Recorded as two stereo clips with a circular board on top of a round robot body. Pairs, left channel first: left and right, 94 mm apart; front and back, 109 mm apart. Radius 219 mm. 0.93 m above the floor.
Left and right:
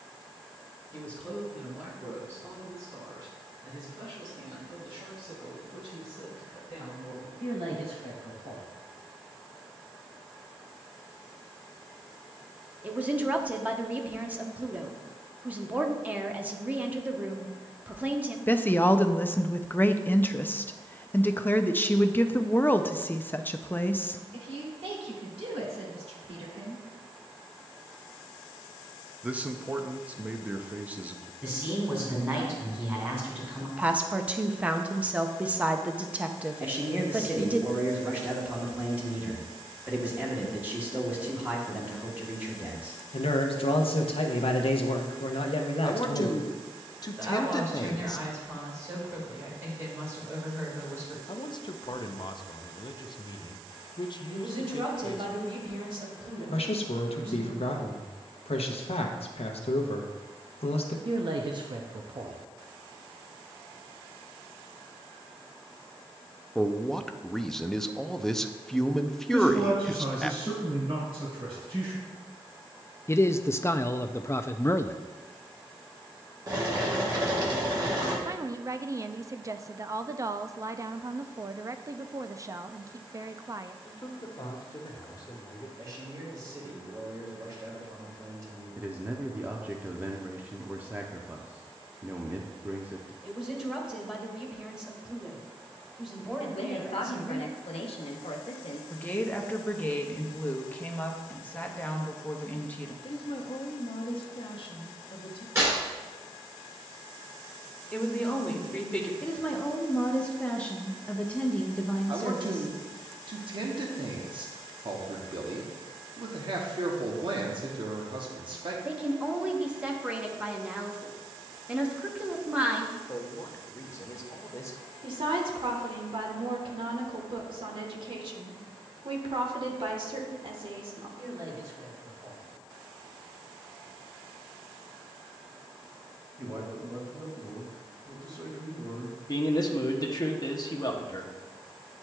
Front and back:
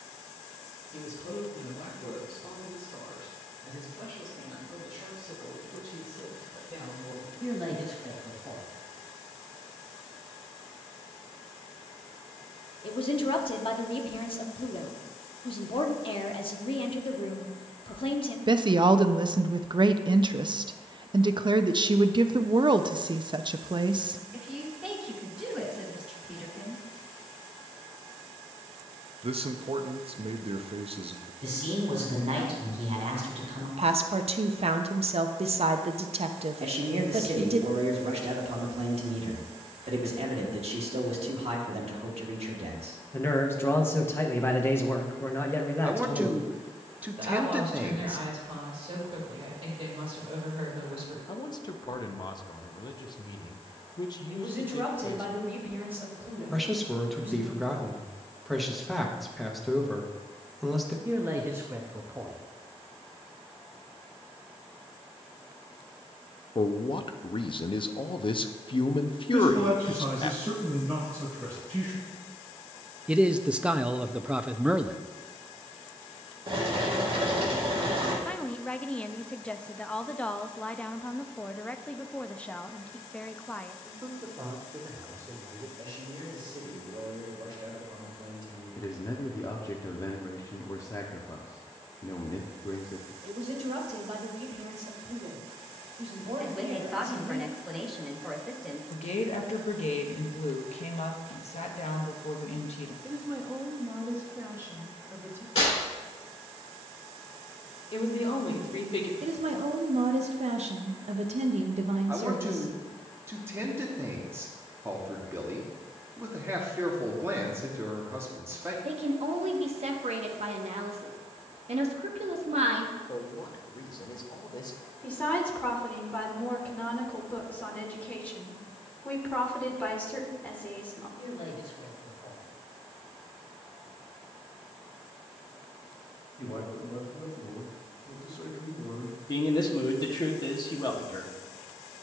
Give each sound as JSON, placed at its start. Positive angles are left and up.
{"t": 0.9, "sound": "a man speaking", "azimuth_deg": 25, "distance_m": 1.3}
{"t": 7.4, "sound": "a man speaking", "azimuth_deg": -85, "distance_m": 2.0}
{"t": 12.8, "sound": "a woman speaking", "azimuth_deg": -20, "distance_m": 0.9}
{"t": 18.5, "sound": "a woman speaking", "azimuth_deg": 155, "distance_m": 0.5}
{"t": 24.3, "sound": "a woman speaking", "azimuth_deg": -100, "distance_m": 1.7}
{"t": 29.2, "sound": "a man speaking", "azimuth_deg": -165, "distance_m": 0.6}
{"t": 31.4, "sound": "a man speaking", "azimuth_deg": -160, "distance_m": 3.0}
{"t": 33.8, "sound": "a woman speaking", "azimuth_deg": -165, "distance_m": 0.5}
{"t": 36.6, "sound": "a man speaking", "azimuth_deg": -160, "distance_m": 1.2}
{"t": 43.1, "sound": "a man speaking", "azimuth_deg": 70, "distance_m": 0.7}
{"t": 45.8, "sound": "a man speaking", "azimuth_deg": 110, "distance_m": 0.8}
{"t": 47.2, "sound": "a woman speaking", "azimuth_deg": -150, "distance_m": 1.9}
{"t": 51.3, "sound": "a man speaking", "azimuth_deg": 50, "distance_m": 0.6}
{"t": 54.3, "sound": "a woman speaking", "azimuth_deg": -110, "distance_m": 2.0}
{"t": 56.5, "sound": "a man speaking", "azimuth_deg": 90, "distance_m": 0.7}
{"t": 61.0, "sound": "a man speaking", "azimuth_deg": -115, "distance_m": 0.7}
{"t": 66.5, "sound": "a man speaking", "azimuth_deg": 5, "distance_m": 0.6}
{"t": 69.3, "sound": "a man speaking", "azimuth_deg": -80, "distance_m": 2.5}
{"t": 73.1, "sound": "a man speaking", "azimuth_deg": 110, "distance_m": 0.5}
{"t": 76.5, "sound": "boiling", "azimuth_deg": -140, "distance_m": 1.2}
{"t": 78.2, "sound": "a woman speaking", "azimuth_deg": -70, "distance_m": 0.5}
{"t": 83.8, "sound": "a man speaking", "azimuth_deg": 125, "distance_m": 1.2}
{"t": 85.8, "sound": "a man speaking", "azimuth_deg": -135, "distance_m": 2.5}
{"t": 88.8, "sound": "a man speaking", "azimuth_deg": -35, "distance_m": 0.8}
{"t": 93.2, "sound": "a woman speaking", "azimuth_deg": -175, "distance_m": 1.8}
{"t": 96.4, "sound": "a woman speaking", "azimuth_deg": 90, "distance_m": 0.9}
{"t": 98.9, "sound": "a woman speaking", "azimuth_deg": 15, "distance_m": 0.8}
{"t": 103.0, "sound": "a woman speaking", "azimuth_deg": 110, "distance_m": 0.9}
{"t": 105.5, "sound": "tearing paper", "azimuth_deg": -30, "distance_m": 2.5}
{"t": 107.9, "sound": "a woman speaking", "azimuth_deg": 15, "distance_m": 1.3}
{"t": 109.2, "sound": "a woman speaking", "azimuth_deg": 165, "distance_m": 0.5}
{"t": 112.1, "sound": "a man speaking", "azimuth_deg": -115, "distance_m": 1.0}
{"t": 118.8, "sound": "a woman speaking", "azimuth_deg": -165, "distance_m": 0.9}
{"t": 123.1, "sound": "a man speaking", "azimuth_deg": 40, "distance_m": 1.1}
{"t": 125.0, "sound": "a woman speaking", "azimuth_deg": -75, "distance_m": 1.3}
{"t": 131.2, "sound": "a man speaking", "azimuth_deg": -35, "distance_m": 1.6}
{"t": 136.4, "sound": "a man speaking", "azimuth_deg": -45, "distance_m": 2.0}
{"t": 139.3, "sound": "a man speaking", "azimuth_deg": 45, "distance_m": 0.9}